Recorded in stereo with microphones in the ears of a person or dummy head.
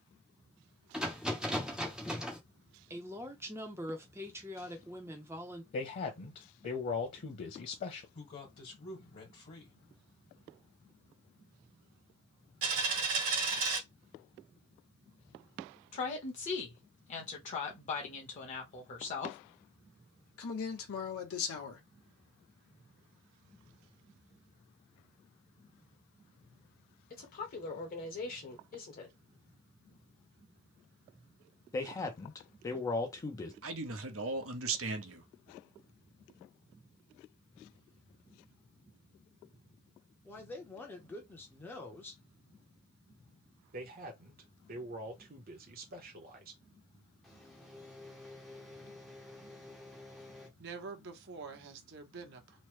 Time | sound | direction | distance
0.9 | a rattle | centre (ahead or behind) | 0.6 m
2.9 | a woman speaking | 10° right (ahead or behind) | 0.7 m
5.7 | a man speaking | 45° left (ahead or behind) | 0.9 m
8.2 | a woman speaking | 50° left (ahead or behind) | 1.5 m
12.6 | a dropped coin | 55° right (ahead or behind) | 1.4 m
15.9 | a woman speaking | 40° left (ahead or behind) | 1.1 m
20.4 | a man speaking | 70° left (ahead or behind) | 1.1 m
27.1 | a woman speaking | 45° left (ahead or behind) | 1.3 m
31.7 | a man speaking | 20° left (ahead or behind) | 0.5 m
33.6 | a man speaking | 65° right (ahead or behind) | 0.8 m
40.2 | a man speaking | 10° left (ahead or behind) | 0.8 m
43.7 | a man speaking | 45° right (ahead or behind) | 0.9 m
47.2 | a microwave | 5° left (ahead or behind) | 0.8 m
50.6 | a woman speaking | 65° right (ahead or behind) | 1.0 m